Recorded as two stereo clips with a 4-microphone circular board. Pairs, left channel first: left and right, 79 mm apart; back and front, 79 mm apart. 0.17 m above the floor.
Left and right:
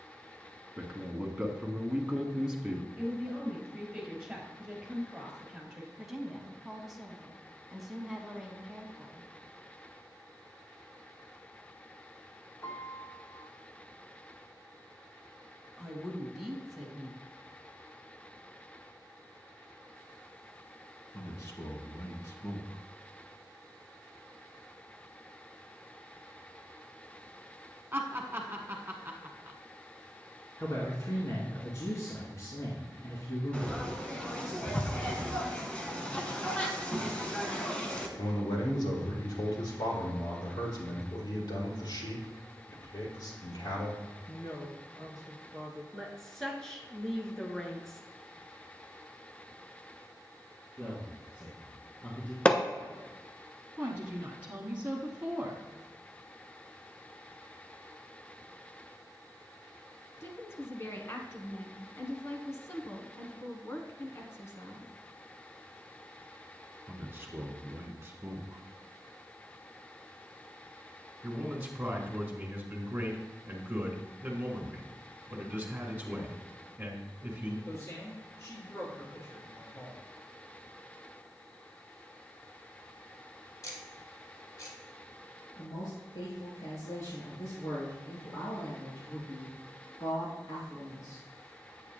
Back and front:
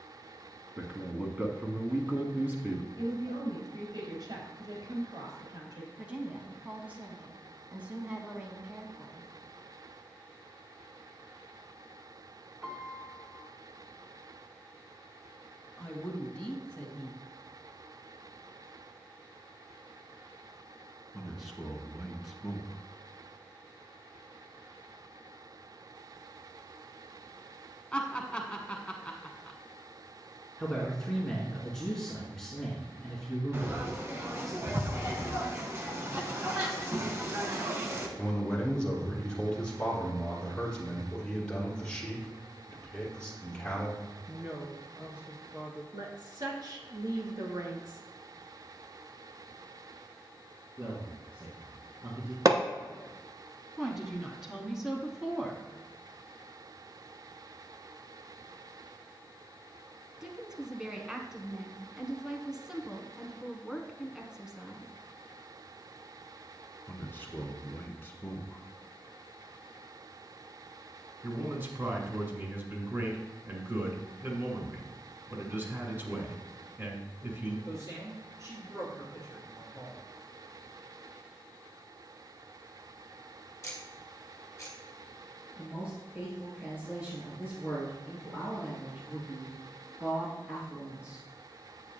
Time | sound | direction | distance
0.8 | a man speaking | 25° right | 1.6 m
3.0 | a woman speaking | 5° right | 4 m
6.0 | a woman speaking | 10° right | 1.2 m
12.6 | a piano | 95° left | 1.8 m
15.8 | a woman speaking | 160° right | 1.3 m
21.1 | a man speaking | 90° left | 2.0 m
27.9 | laughter | 115° right | 1.3 m
30.6 | a man speaking | 100° left | 2 m
33.5 | frying | 25° left | 1.2 m
38.2 | a man speaking | 100° left | 3.5 m
44.3 | a woman speaking | 65° left | 2 m
45.9 | a woman speaking | 10° left | 2 m
50.8 | a man speaking | 40° left | 2.0 m
52.5 | hammering | 20° left | 0.9 m
53.8 | a woman speaking | 70° right | 1.2 m
60.2 | a woman speaking | 75° left | 1.3 m
66.9 | a man speaking | 130° right | 1.3 m
71.2 | a man speaking | 40° right | 1.9 m
77.7 | a man speaking | 45° left | 4 m
83.6 | ticking | 130° left | 2 m
85.6 | a woman speaking | 70° left | 3 m